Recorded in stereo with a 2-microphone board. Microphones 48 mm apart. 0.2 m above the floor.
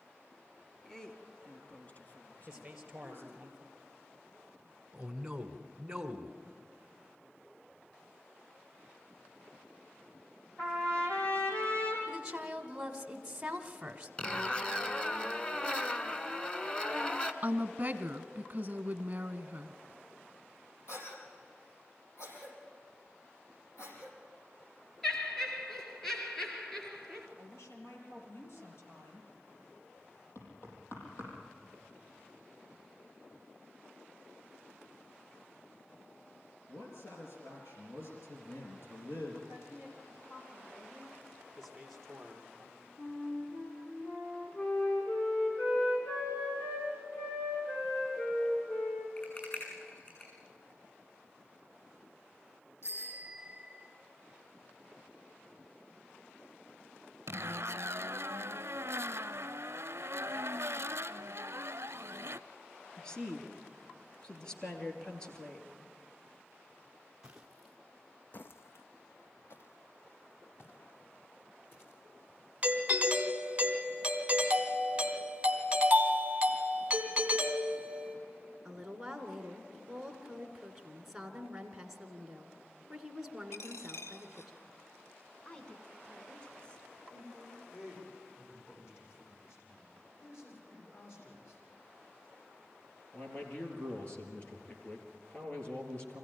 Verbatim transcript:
His face torn. Oh no, no! The child loves itself first. I'm a beggar because I would marry her. I wish I might help you sometime. What satisfaction was it to him to live? His face torn. I see, said the Spaniard pensively. Saw them run past the window, where he was warming himself by the kitchen. I did Hey, Why, my dear girl, said Mister Pickwick, how has all this come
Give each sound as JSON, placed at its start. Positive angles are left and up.
{"t": 0.8, "sound": "a man speaking", "side_deg": 5, "distance_m": 2.0}
{"t": 2.5, "sound": "a man speaking", "side_deg": -15, "distance_m": 3.5}
{"t": 4.9, "sound": "a man speaking", "side_deg": -15, "distance_m": 1.8}
{"t": 10.6, "sound": "a trumpet", "side_deg": 30, "distance_m": 5.0}
{"t": 12.1, "sound": "a woman speaking", "side_deg": -15, "distance_m": 1.1}
{"t": 14.2, "sound": "a zipper", "side_deg": 25, "distance_m": 1.3}
{"t": 17.4, "sound": "a woman speaking", "side_deg": -35, "distance_m": 1.3}
{"t": 20.9, "sound": "a cough", "side_deg": 80, "distance_m": 7.0}
{"t": 25.0, "sound": "laughter", "side_deg": 10, "distance_m": 3.0}
{"t": 27.4, "sound": "a woman speaking", "side_deg": 65, "distance_m": 5.5}
{"t": 30.4, "sound": "knocking", "side_deg": 80, "distance_m": 7.0}
{"t": 36.7, "sound": "a man speaking", "side_deg": 65, "distance_m": 4.0}
{"t": 39.5, "sound": "a woman speaking", "side_deg": 80, "distance_m": 9.5}
{"t": 41.6, "sound": "a man speaking", "side_deg": -5, "distance_m": 3.5}
{"t": 43.0, "sound": "a flute", "side_deg": 60, "distance_m": 7.5}
{"t": 49.2, "sound": "a rattle", "side_deg": 30, "distance_m": 6.5}
{"t": 52.8, "sound": "a bicycle bell", "side_deg": 55, "distance_m": 6.0}
{"t": 57.3, "sound": "a zipper", "side_deg": -70, "distance_m": 0.7}
{"t": 63.0, "sound": "a woman speaking", "side_deg": 20, "distance_m": 3.0}
{"t": 67.2, "sound": "footsteps", "side_deg": -20, "distance_m": 1.5}
{"t": 72.6, "sound": "a doorbell", "side_deg": -25, "distance_m": 2.0}
{"t": 78.7, "sound": "a woman speaking", "side_deg": -10, "distance_m": 2.5}
{"t": 83.5, "sound": "a dropped coin", "side_deg": 80, "distance_m": 1.3}
{"t": 85.5, "sound": "a woman speaking", "side_deg": 25, "distance_m": 1.7}
{"t": 87.7, "sound": "a man speaking", "side_deg": 55, "distance_m": 9.0}
{"t": 93.1, "sound": "a man speaking", "side_deg": 30, "distance_m": 4.5}